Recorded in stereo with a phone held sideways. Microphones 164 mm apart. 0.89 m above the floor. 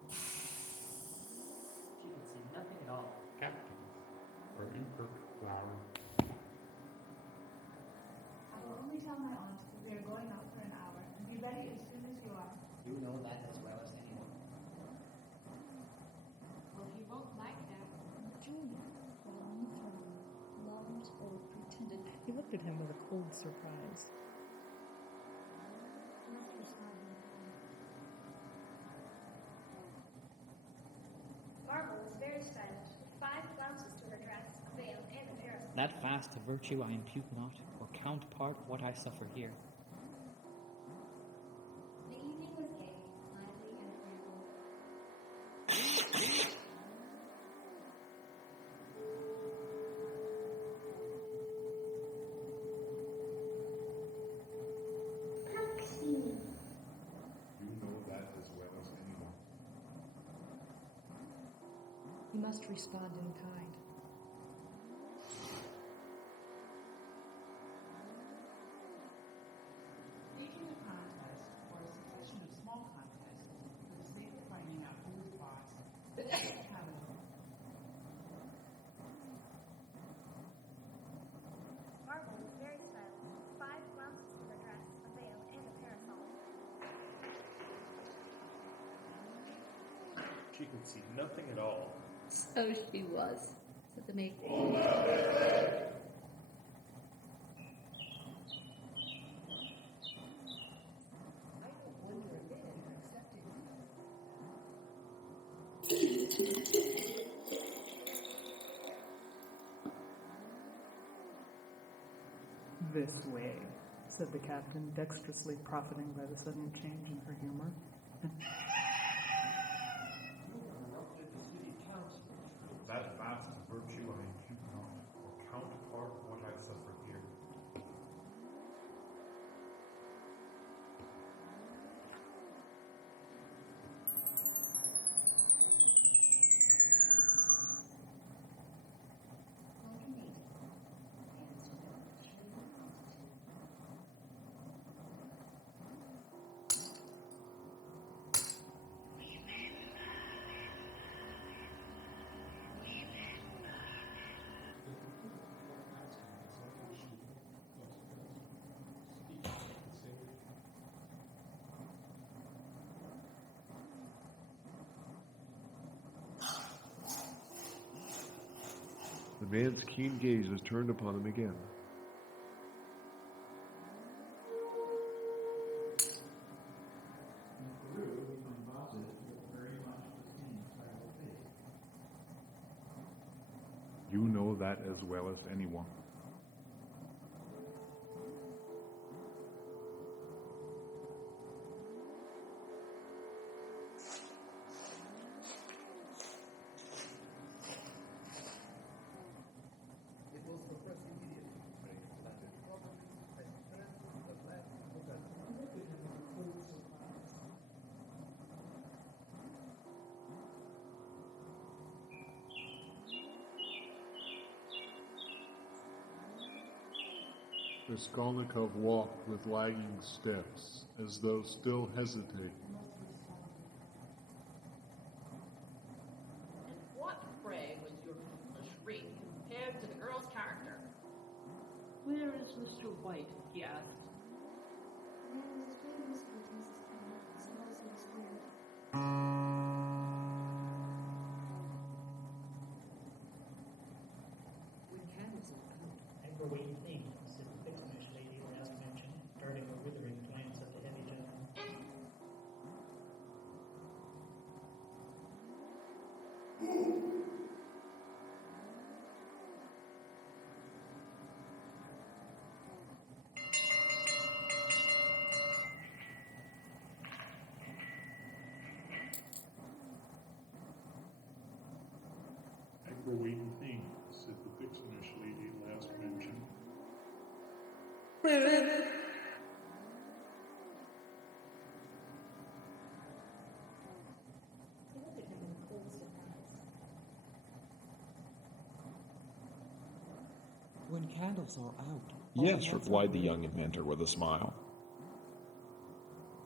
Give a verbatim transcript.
She could see nothing at all. Captain, or Imperk flower. I will only tell my aunt that we are going out for an hour, and be ready as soon as you are. You know that as well as anyone. Well, he won't like that. Junior, Lawrence Old pretended. He looked at him with a cold surprise. Barbara was very stylish, with five flounces to her dress, a veil, and a parasol. That fast virtue I impute not, or count part of what I suffer here. The evening was gay, lively, and agreeable. Percy! You know that as well as anyone. You must respond in kind. Taking the contest for a succession of small contests for the sake of finding out who is boss, Cavanaugh. Barbara was very stylish, five flounces to her dress, a veil, and a parasol. She could see nothing at all. So she was, said the maid. This way, said the captain, dexterously profiting by the sudden change in her humor. That vast virtue I impute not, or count part of what I suffer here. The man's keen gaze was turned upon him again. You know that as well as anyone. Raskolnikov walked with lagging steps, as though still hesitating. And what, pray, was your foolish ring compared to the girl's character? Where is Mister White? He asked. When candles are out, and we're waiting things. The Spanish lady last mentioned, darting a withering glance at the heavy gentleman. Aggravating thing, said the vixenish lady last mentioned. When candles are out. Yes, replied the young inventor with a smile.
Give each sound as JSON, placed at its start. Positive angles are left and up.
{"t": 0.1, "sound": "a hiss", "side_deg": 10, "distance_m": 6.5}
{"t": 2.0, "sound": "a man speaking", "side_deg": 25, "distance_m": 2.0}
{"t": 3.4, "sound": "a man speaking", "side_deg": 55, "distance_m": 2.0}
{"t": 6.0, "sound": "a crack", "side_deg": 35, "distance_m": 0.6}
{"t": 8.5, "sound": "a woman speaking", "side_deg": 25, "distance_m": 4.5}
{"t": 12.8, "sound": "a man speaking", "side_deg": -25, "distance_m": 4.5}
{"t": 16.7, "sound": "a woman speaking", "side_deg": -5, "distance_m": 6.0}
{"t": 18.4, "sound": "a woman speaking", "side_deg": 60, "distance_m": 1.7}
{"t": 22.3, "sound": "a woman speaking", "side_deg": 55, "distance_m": 0.5}
{"t": 26.2, "sound": "a woman speaking", "side_deg": 35, "distance_m": 7.5}
{"t": 31.6, "sound": "a woman speaking", "side_deg": 60, "distance_m": 3.5}
{"t": 35.8, "sound": "a man speaking", "side_deg": -45, "distance_m": 0.7}
{"t": 42.1, "sound": "a woman speaking", "side_deg": 30, "distance_m": 7.5}
{"t": 45.7, "sound": "a drill", "side_deg": -45, "distance_m": 1.2}
{"t": 48.9, "sound": "a flute", "side_deg": 50, "distance_m": 2.5}
{"t": 55.4, "sound": "a child speaking", "side_deg": 75, "distance_m": 2.0}
{"t": 57.6, "sound": "a man speaking", "side_deg": 70, "distance_m": 3.0}
{"t": 62.3, "sound": "a woman speaking", "side_deg": -65, "distance_m": 1.4}
{"t": 65.2, "sound": "dripping", "side_deg": -25, "distance_m": 5.5}
{"t": 70.3, "sound": "a woman speaking", "side_deg": 25, "distance_m": 5.0}
{"t": 76.2, "sound": "a sneeze", "side_deg": 60, "distance_m": 2.5}
{"t": 82.0, "sound": "a woman speaking", "side_deg": 15, "distance_m": 1.9}
{"t": 86.8, "sound": "running footsteps", "side_deg": 10, "distance_m": 9.0}
{"t": 90.5, "sound": "a man speaking", "side_deg": 65, "distance_m": 2.0}
{"t": 92.3, "sound": "a woman speaking", "side_deg": 65, "distance_m": 1.0}
{"t": 94.4, "sound": "a shout", "side_deg": 55, "distance_m": 5.0}
{"t": 97.6, "sound": "a bird", "side_deg": -25, "distance_m": 1.8}
{"t": 101.6, "sound": "a woman speaking", "side_deg": -60, "distance_m": 4.0}
{"t": 105.8, "sound": "a splash", "side_deg": 30, "distance_m": 1.9}
{"t": 112.8, "sound": "a woman speaking", "side_deg": 15, "distance_m": 1.3}
{"t": 118.4, "sound": "a bird", "side_deg": -60, "distance_m": 1.4}
{"t": 120.4, "sound": "a man speaking", "side_deg": 35, "distance_m": 5.0}
{"t": 122.9, "sound": "a man speaking", "side_deg": 15, "distance_m": 4.5}
{"t": 127.5, "sound": "a drawer", "side_deg": 50, "distance_m": 2.0}
{"t": 134.1, "sound": "a chime", "side_deg": 10, "distance_m": 0.6}
{"t": 139.8, "sound": "a woman speaking", "side_deg": 70, "distance_m": 5.0}
{"t": 146.7, "sound": "breaking glass", "side_deg": -20, "distance_m": 1.3}
{"t": 148.8, "sound": "whispering", "side_deg": 55, "distance_m": 1.0}
{"t": 154.8, "sound": "a man speaking", "side_deg": 45, "distance_m": 10.0}
{"t": 159.4, "sound": "a gunshot", "side_deg": 35, "distance_m": 1.3}
{"t": 166.4, "sound": "chewing", "side_deg": 50, "distance_m": 7.5}
{"t": 169.4, "sound": "a man speaking", "side_deg": -10, "distance_m": 0.6}
{"t": 174.4, "sound": "a flute", "side_deg": 0, "distance_m": 6.5}
{"t": 176.0, "sound": "breaking glass", "side_deg": 70, "distance_m": 1.0}
{"t": 177.6, "sound": "a man speaking", "side_deg": 30, "distance_m": 7.5}
{"t": 184.1, "sound": "a man speaking", "side_deg": 10, "distance_m": 0.5}
{"t": 187.5, "sound": "a flute", "side_deg": -45, "distance_m": 4.0}
{"t": 194.0, "sound": "footsteps", "side_deg": 20, "distance_m": 3.5}
{"t": 200.3, "sound": "a man speaking", "side_deg": 80, "distance_m": 3.0}
{"t": 205.5, "sound": "a woman speaking", "side_deg": 35, "distance_m": 5.0}
{"t": 212.1, "sound": "a bird", "side_deg": -5, "distance_m": 3.5}
{"t": 217.9, "sound": "a man speaking", "side_deg": 25, "distance_m": 0.8}
{"t": 222.6, "sound": "a woman speaking", "side_deg": 20, "distance_m": 9.5}
{"t": 226.7, "sound": "a woman speaking", "side_deg": 5, "distance_m": 4.0}
{"t": 232.1, "sound": "a woman speaking", "side_deg": -10, "distance_m": 2.0}
{"t": 235.2, "sound": "a woman speaking", "side_deg": 20, "distance_m": 8.0}
{"t": 238.9, "sound": "a guitar", "side_deg": -15, "distance_m": 4.5}
{"t": 244.9, "sound": "a woman speaking", "side_deg": -85, "distance_m": 2.0}
{"t": 246.2, "sound": "a man speaking", "side_deg": 60, "distance_m": 4.0}
{"t": 251.6, "sound": "a violin", "side_deg": 5, "distance_m": 3.5}
{"t": 256.6, "sound": "a shout", "side_deg": 60, "distance_m": 6.5}
{"t": 263.4, "sound": "an alarm", "side_deg": -55, "distance_m": 1.4}
{"t": 265.8, "sound": "a bicycle bell", "side_deg": 10, "distance_m": 7.0}
{"t": 269.1, "sound": "a dropped coin", "side_deg": 30, "distance_m": 0.6}
{"t": 272.9, "sound": "a man speaking", "side_deg": -70, "distance_m": 1.9}
{"t": 275.7, "sound": "a child speaking", "side_deg": 75, "distance_m": 4.5}
{"t": 278.2, "sound": "singing", "side_deg": 70, "distance_m": 1.0}
{"t": 284.9, "sound": "a woman speaking", "side_deg": -40, "distance_m": 2.5}
{"t": 290.9, "sound": "a woman speaking", "side_deg": -35, "distance_m": 0.9}
{"t": 292.4, "sound": "a man speaking", "side_deg": 45, "distance_m": 0.6}